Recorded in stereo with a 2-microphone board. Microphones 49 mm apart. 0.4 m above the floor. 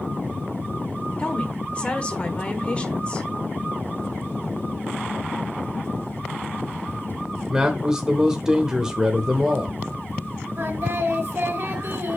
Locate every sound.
1.2 s a woman speaking: 25° left (ahead or behind), 1.3 m
7.5 s a man speaking: 15° right (ahead or behind), 1.0 m
10.6 s singing: 60° right (ahead or behind), 2.5 m